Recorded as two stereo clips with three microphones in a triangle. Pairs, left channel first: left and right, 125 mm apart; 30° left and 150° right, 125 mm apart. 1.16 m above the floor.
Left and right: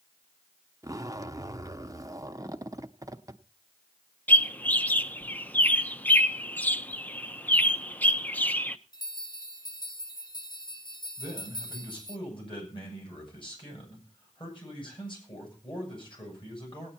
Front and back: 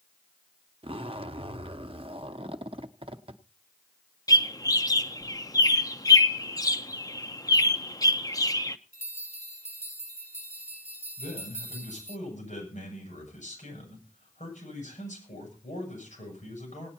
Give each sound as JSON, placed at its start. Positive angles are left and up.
{"t": 0.8, "sound": "a zipper", "azimuth_deg": -140, "distance_m": 0.8}
{"t": 4.3, "sound": "a bird", "azimuth_deg": 25, "distance_m": 0.6}
{"t": 8.9, "sound": "a bell", "azimuth_deg": 35, "distance_m": 1.1}
{"t": 11.2, "sound": "a man speaking", "azimuth_deg": 40, "distance_m": 8.5}